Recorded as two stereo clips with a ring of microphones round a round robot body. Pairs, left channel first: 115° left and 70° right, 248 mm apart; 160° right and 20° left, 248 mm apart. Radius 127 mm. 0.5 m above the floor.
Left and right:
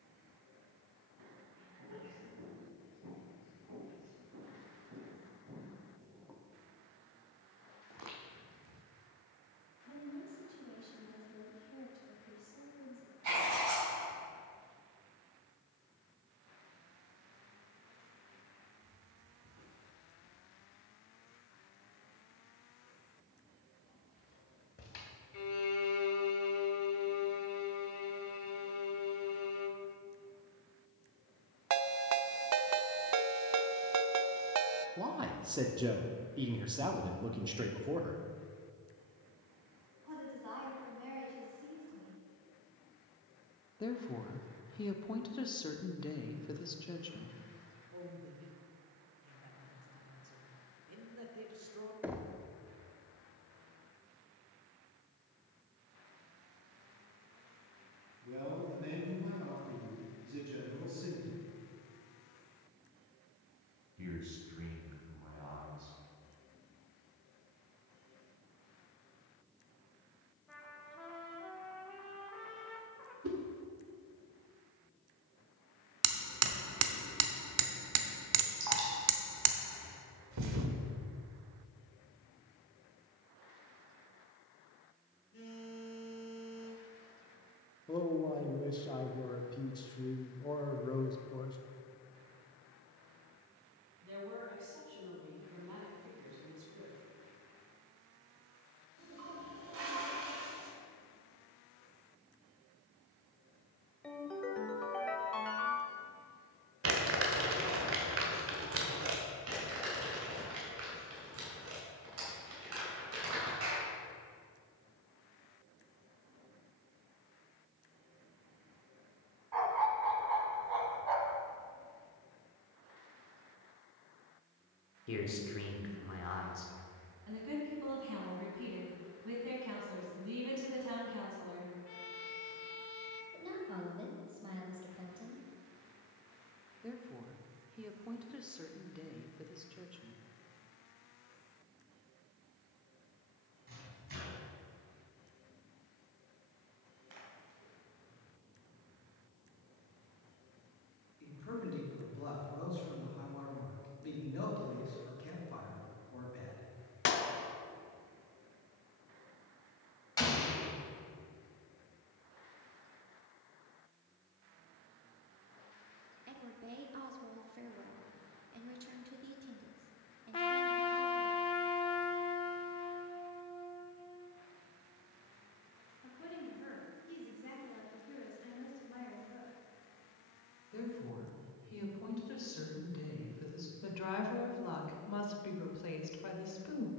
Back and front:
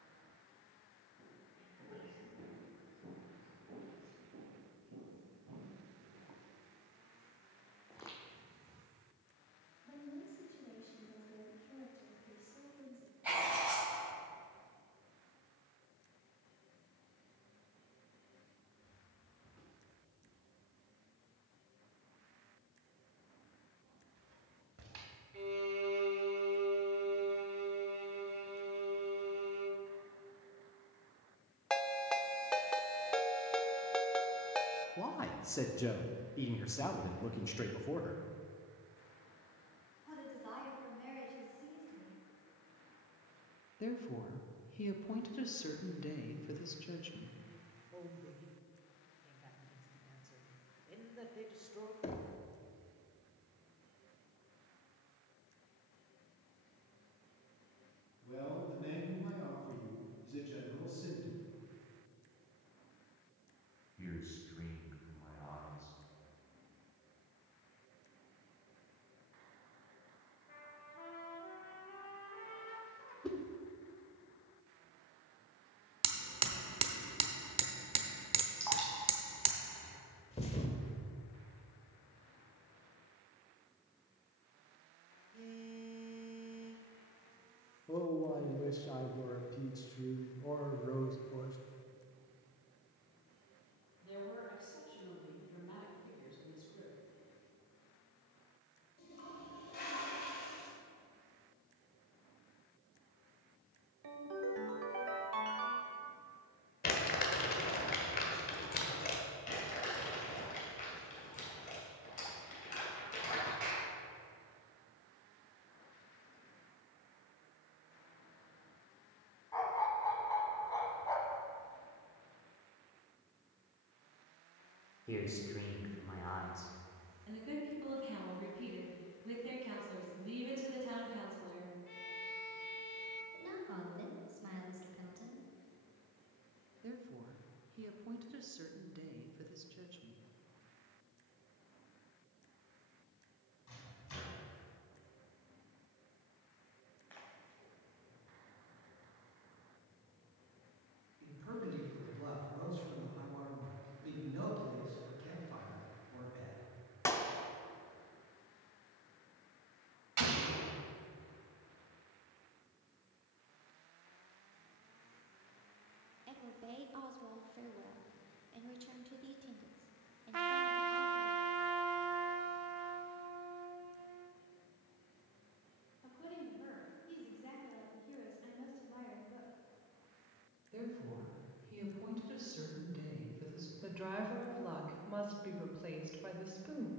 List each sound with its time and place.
1.2 s footsteps: 60° right, 4 m; by 6.6 s 25° left, 1.7 m
7.9 s footsteps: 80° right, 1.5 m
9.8 s a woman speaking: 75° right, 3.5 m
13.2 s writing: 60° right, 3.5 m
18.8 s footsteps: 75° right, 4 m; by 25.1 s 55° left, 3.5 m
25.3 s a violin: 85° left, 1.0 m
31.7 s a ringtone: 70° right, 0.5 m
35.0 s a man speaking: 105° right, 0.7 m
40.0 s a woman speaking: 65° right, 4 m
43.8 s a woman speaking: 170° left, 0.7 m
47.9 s a man speaking: 65° right, 1.2 m
52.0 s knocking: 145° right, 0.6 m
58.2 s a man speaking: 90° right, 4 m
64.0 s a man speaking: 80° right, 2.5 m
70.5 s a trumpet: 160° right, 1.3 m
73.2 s a whoosh: 70° right, 1.5 m
76.0 s hammering: 45° right, 0.8 m
78.6 s dripping: 70° right, 2.5 m
80.3 s a thud: 90° right, 1.0 m
85.3 s a phone buzzing: 150° left, 1.9 m
87.9 s a man speaking: 155° left, 0.8 m
94.0 s a woman speaking: 85° right, 3.5 m
99.0 s a toilet flushing: 105° right, 1.7 m
104.0 s a ringtone: 25° left, 1.2 m
106.8 s crumpling: 105° right, 1.4 m
109.5 s crumpling: 100° right, 3 m
113.6 s a clap: 35° right, 2.5 m
119.5 s a dog barking: 80° right, 1.5 m
125.1 s a man speaking: 125° left, 1.6 m
127.3 s a woman speaking: 45° right, 3.5 m
131.9 s a violin: 150° left, 0.8 m
133.3 s a woman speaking: 5° left, 2 m
136.8 s a woman speaking: 15° left, 0.9 m
143.7 s a microwave: 120° right, 4 m
147.1 s a splash: 75° right, 2.5 m
151.2 s a man speaking: 60° left, 3.5 m
157.1 s a clap: 130° left, 0.8 m
160.2 s an explosion: 35° left, 1.6 m
166.3 s a woman speaking: 35° right, 1.0 m
170.3 s a trumpet: 45° left, 0.6 m
176.0 s a woman speaking: 140° left, 1.9 m
180.7 s a woman speaking: 80° left, 2.5 m
183.8 s a woman speaking: 105° left, 1.6 m